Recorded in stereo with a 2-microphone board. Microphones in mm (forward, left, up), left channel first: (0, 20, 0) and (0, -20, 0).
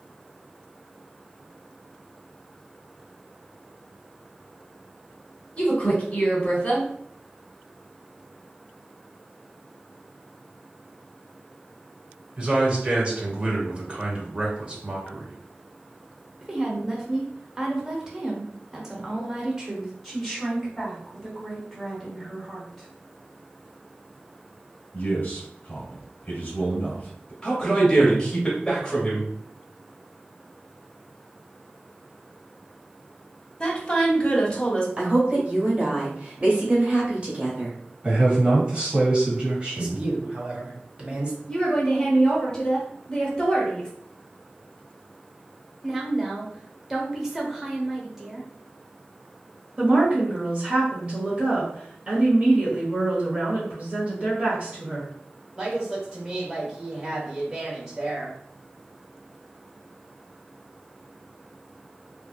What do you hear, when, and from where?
5.6 s a woman speaking: 25° left (ahead or behind), 1.1 m
12.4 s a man speaking: 30° right (ahead or behind), 1.0 m
16.4 s a woman speaking: 15° right (ahead or behind), 0.8 m
20.0 s a woman speaking: centre (ahead or behind), 1.9 m
24.9 s a man speaking: 45° left (ahead or behind), 1.7 m
27.4 s a man speaking: 20° left (ahead or behind), 1.6 m
33.6 s a woman speaking: 20° left (ahead or behind), 1.0 m
35.0 s a woman speaking: 30° right (ahead or behind), 1.3 m
38.0 s a man speaking: 25° right (ahead or behind), 1.5 m
39.8 s a man speaking: 30° right (ahead or behind), 0.9 m
41.5 s a woman speaking: 20° left (ahead or behind), 1.1 m
45.8 s a woman speaking: 10° right (ahead or behind), 0.9 m
49.8 s a woman speaking: 35° right (ahead or behind), 1.2 m
55.5 s a woman speaking: 20° right (ahead or behind), 1.3 m